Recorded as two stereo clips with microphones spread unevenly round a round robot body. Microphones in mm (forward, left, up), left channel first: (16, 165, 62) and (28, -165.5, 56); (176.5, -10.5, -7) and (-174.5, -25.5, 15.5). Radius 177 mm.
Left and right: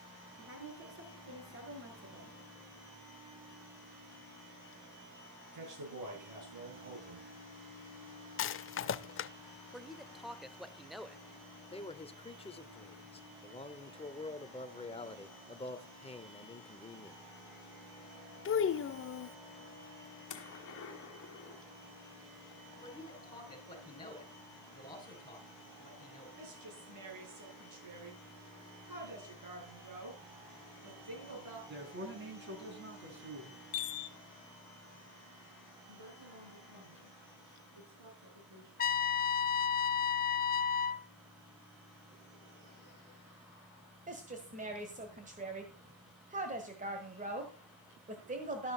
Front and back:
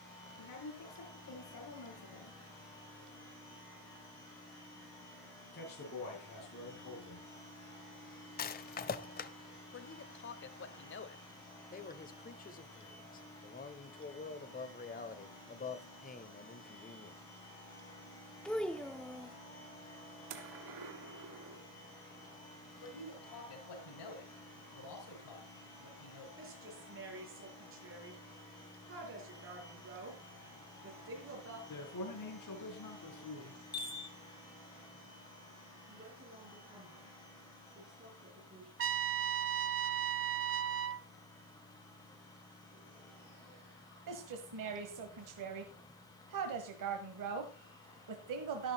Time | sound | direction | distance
0.4 | a woman speaking | 35° right | 6 m
5.5 | a man speaking | 60° right | 6 m
8.4 | a rattle | 55° left | 0.6 m
9.7 | a man speaking | straight ahead | 1.0 m
11.7 | a man speaking | 30° left | 0.9 m
18.4 | a child speaking | 85° left | 0.6 m
20.3 | a gunshot | 145° left | 2 m
22.8 | a man speaking | 20° left | 5 m
26.4 | a woman speaking | 120° right | 6.5 m
31.7 | a man speaking | 35° right | 5 m
33.7 | a chime | 80° left | 1.4 m
35.9 | a woman speaking | 110° right | 5.5 m
38.8 | a trumpet | 145° left | 0.8 m
44.1 | a woman speaking | 150° right | 1.6 m